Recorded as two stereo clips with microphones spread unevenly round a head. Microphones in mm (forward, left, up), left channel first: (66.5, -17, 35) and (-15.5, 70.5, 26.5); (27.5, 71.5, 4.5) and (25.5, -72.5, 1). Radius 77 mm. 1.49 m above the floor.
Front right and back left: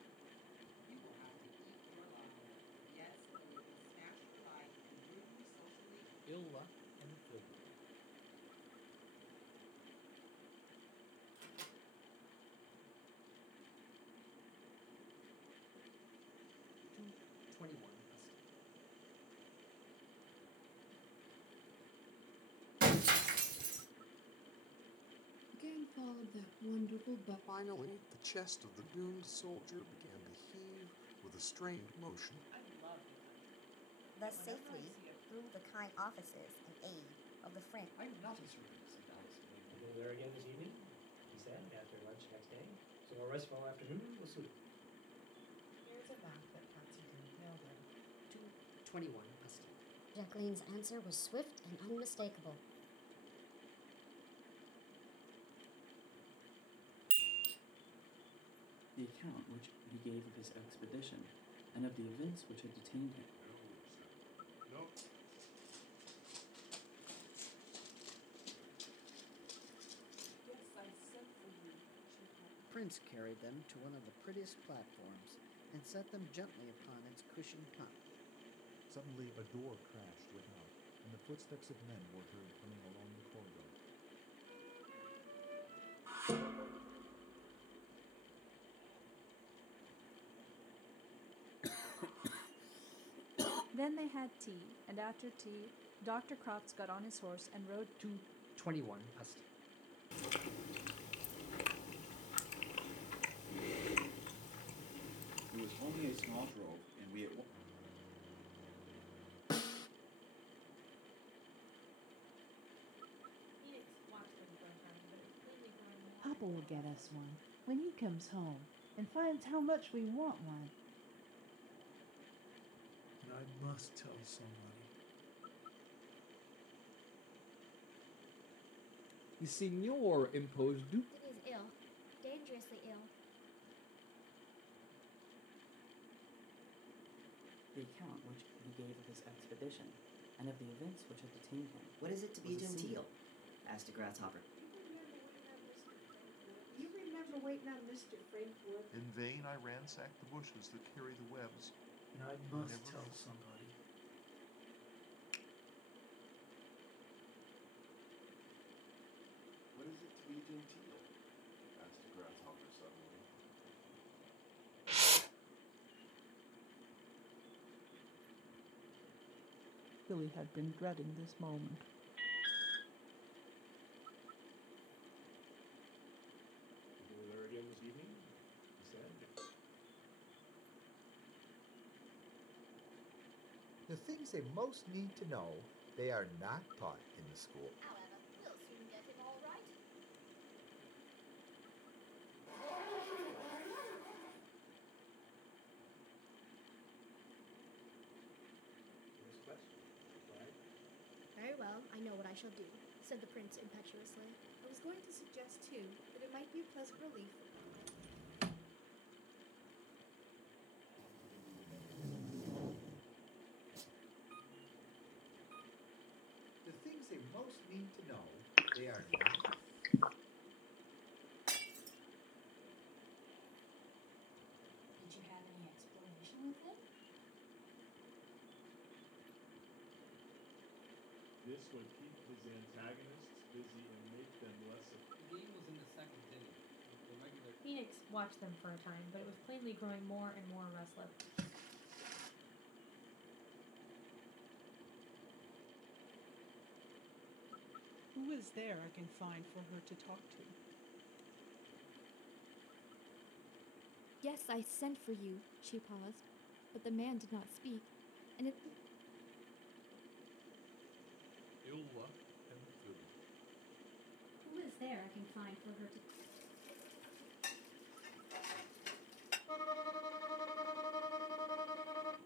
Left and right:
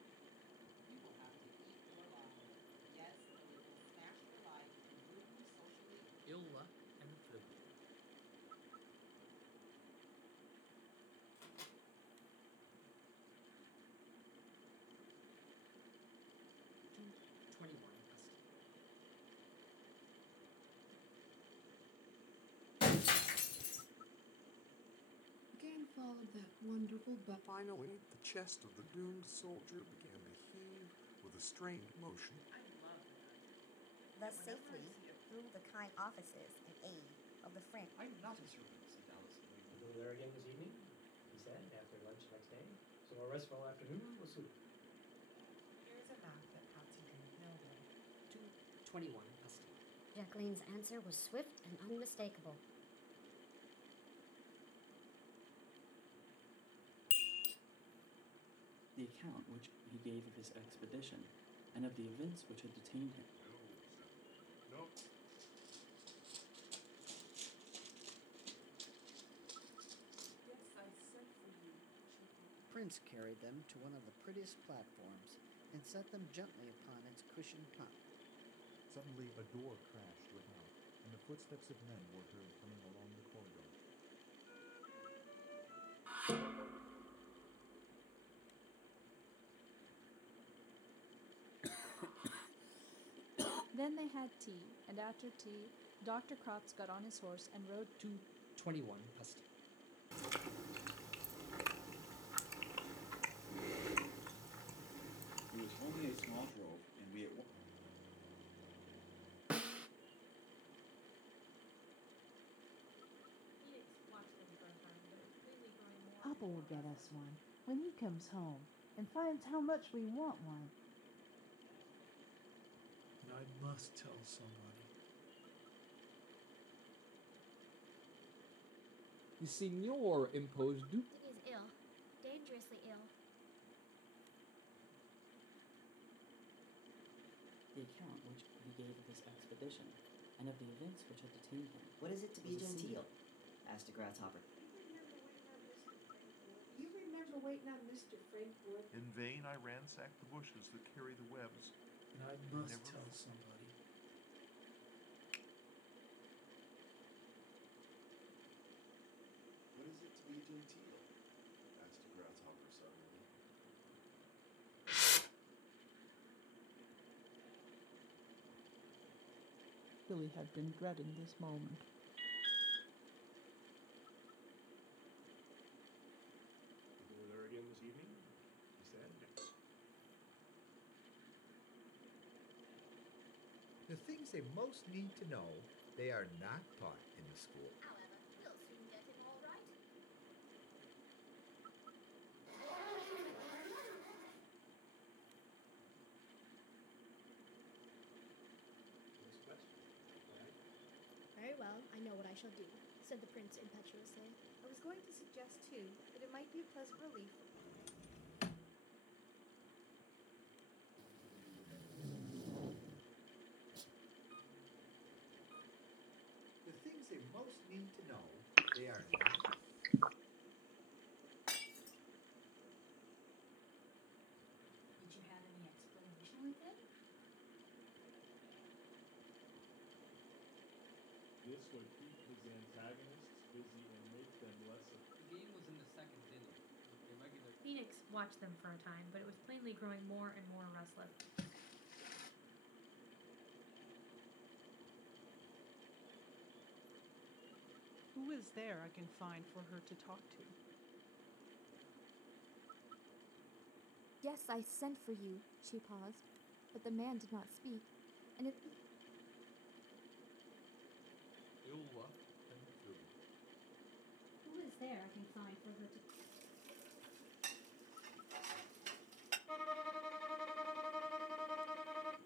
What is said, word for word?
You will have to eat your life. Yes, it will smash your life and ruin you socially. Ill luck and food. twenty-one. Again followed that wonderful but finally, the chest of the doomed soldier began to heave with a strained motion. I love the country. Thus safely through the kind offices and aid of the French. I'm not a servant, said Allison. We'll go there again this evening, he said, after lunch next day. So a restful afternoon, we'll sleep. Here's a map that Patsy didn't know then. two twenty-one Pesty. Jacqueline's answer was swift and unmistakable. The account which he gave of his expedition, and of the events which had detained him. No. No. Yes, I sent for you. Prince carried them to one of the prettiest platforms and set them gently upon its cushioned top. Suddenly a door crashed without, and the footsteps of men were heard coming along the corridor. Then they had tea, and after tea, Doctor Kropz got on his horse and rode to twenty-one Pesty. It was only a small drove, and we at once. Papa will get us one when he comes home and finds how much we want one. And I must tell somebody. The Signor imposed du- It is ill, dangerously ill. The account which he gave of his expedition, and of the events which had detained him. What is it to be genteel? Asked a grasshopper. You remember waiting on Mister Frankwood? In vain I ransacked the bushes that carry the webs. And I must Never tell somebody. What is it to be genteel? Asked a grasshopper suddenly. Billy had been dreading this moment. We'll go there again this evening, he said. The things they most need to know, they are not taught in the school. However, we'll soon get him all right. Very well, I know what I shall do, said the prince impetuously. I was going to suggest, too, that it might be a pleasant relief. The things they most need to know, they are not. Did you have any explanation with it? This would keep his antagonists busy and make them less of... The game was in the second inning. The regular... Phoenix watched them for a time, but it was plainly growing more and more restless. Who is there I can find for her to talk to? Yes, I sent for you, she paused, but the man did not speak, and it... Ill luck and food. Who is there I can find for her to...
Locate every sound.
0.8 s a woman speaking: 45° right, 4 m
6.3 s a man speaking: 100° right, 1.2 m
11.3 s a microwave: 165° left, 3 m
16.9 s a man speaking: 110° right, 2.0 m
22.8 s breaking glass: 150° left, 4 m
25.5 s a woman speaking: 80° right, 2.5 m
27.5 s a man speaking: 15° left, 0.9 m
32.5 s a woman speaking: 110° left, 2.5 m
34.2 s a woman speaking: 15° left, 1.1 m
38.0 s a man speaking: 60° right, 3 m
39.7 s a man speaking: 155° left, 5 m
45.9 s a woman speaking: 105° right, 6.5 m
48.3 s a man speaking: 40° right, 1.9 m
50.1 s a woman speaking: 10° left, 1.1 m
57.1 s a chime: 110° left, 1.3 m
59.0 s a man speaking: 50° right, 1.9 m
63.3 s a man speaking: 165° left, 6 m
65.0 s running footsteps: 160° right, 3.5 m; by 70.3 s 30° right, 3 m
70.5 s a woman speaking: 105° right, 4.5 m
72.6 s a man speaking: 60° right, 0.8 m
78.9 s a man speaking: 165° right, 0.9 m
84.5 s a flute: 115° left, 3.5 m
86.1 s dishes clattering: 165° right, 0.6 m
91.6 s a cough: 15° left, 0.7 m
93.7 s a woman speaking: 160° right, 0.7 m
98.0 s a man speaking: 145° right, 1.3 m
100.1 s chewing: 20° right, 1.4 m
105.5 s a man speaking: 140° left, 3.5 m
107.5 s a microwave: 140° right, 2 m
109.5 s a snare drum: 10° right, 0.9 m
113.6 s a woman speaking: 155° left, 6.5 m
116.2 s a woman speaking: 160° left, 0.7 m
123.2 s a man speaking: 65° right, 1.3 m
129.4 s a man speaking: 40° right, 0.7 m
131.1 s a woman speaking: 80° right, 1.4 m
137.8 s a man speaking: 150° right, 2.0 m
142.0 s a man speaking: 150° left, 3 m
144.5 s a woman speaking: 175° left, 5.5 m
146.7 s a woman speaking: 160° right, 4.5 m
148.9 s a man speaking: 15° left, 1.2 m
152.1 s a man speaking: 130° right, 2.5 m
155.3 s a finger snap: 10° left, 0.9 m
159.8 s a man speaking: 130° right, 4 m
164.9 s a whoosh: 95° left, 1.5 m
170.1 s a woman speaking: 160° right, 0.6 m
172.2 s an alarm: 150° right, 1.7 m
177.0 s a man speaking: 80° right, 2.5 m
179.4 s a cowbell: 135° right, 1.3 m
183.9 s a man speaking: 70° left, 1.1 m
187.8 s a woman speaking: 125° left, 3 m
192.5 s a zipper: 120° right, 5 m
199.2 s a man speaking: 130° right, 5 m
201.4 s a woman speaking: 135° left, 1.2 m
204.6 s a woman speaking: 170° left, 1.5 m
207.5 s a sliding door: 115° left, 0.9 m
211.0 s tape being pulled: 155° right, 0.7 m
214.3 s a camera shutter: 170° left, 8 m
216.7 s a man speaking: 55° right, 3.5 m
218.6 s a gasp: 70° right, 0.5 m
221.5 s breaking glass: 170° left, 7 m
225.0 s a woman speaking: 170° left, 7.5 m
231.4 s a man speaking: 150° left, 2.5 m
235.2 s a man speaking: straight behind, 3 m
237.6 s a woman speaking: 105° right, 2 m
241.2 s a splash: 125° left, 1.5 m
248.2 s a woman speaking: 175° right, 0.8 m
254.2 s a woman speaking: 20° right, 0.6 m
258.6 s a whoosh: 170° left, 7 m
261.6 s a man speaking: 155° left, 1.3 m
264.4 s a woman speaking: 160° left, 2.5 m
266.1 s dishes clattering: 65° right, 0.9 m
269.5 s a violin: 5° left, 1.3 m